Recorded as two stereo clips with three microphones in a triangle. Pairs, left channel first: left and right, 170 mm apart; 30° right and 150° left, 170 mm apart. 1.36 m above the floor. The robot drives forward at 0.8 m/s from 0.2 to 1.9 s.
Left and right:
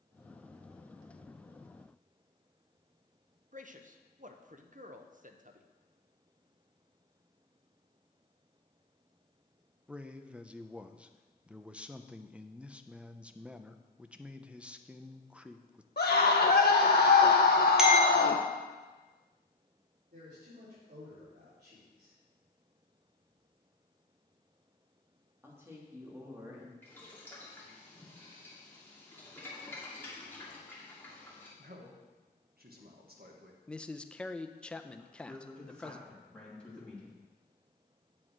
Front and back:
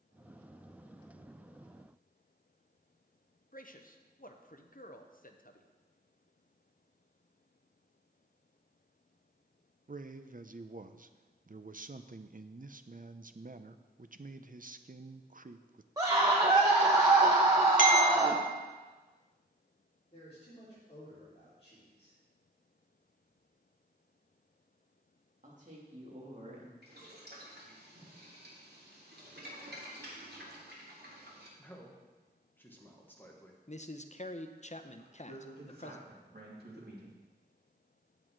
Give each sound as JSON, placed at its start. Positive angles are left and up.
{"t": 3.5, "sound": "a man speaking", "azimuth_deg": -55, "distance_m": 0.8}
{"t": 9.9, "sound": "a man speaking", "azimuth_deg": -170, "distance_m": 0.5}
{"t": 16.0, "sound": "a scream", "azimuth_deg": 85, "distance_m": 0.8}
{"t": 17.8, "sound": "a clink", "azimuth_deg": -175, "distance_m": 1.5}
{"t": 20.1, "sound": "a man speaking", "azimuth_deg": -85, "distance_m": 4.5}
{"t": 25.4, "sound": "a man speaking", "azimuth_deg": -165, "distance_m": 2.5}
{"t": 26.8, "sound": "boiling", "azimuth_deg": 170, "distance_m": 2.5}
{"t": 31.6, "sound": "a man speaking", "azimuth_deg": -110, "distance_m": 1.6}
{"t": 33.7, "sound": "a man speaking", "azimuth_deg": 5, "distance_m": 0.5}
{"t": 35.0, "sound": "a man speaking", "azimuth_deg": 175, "distance_m": 3.0}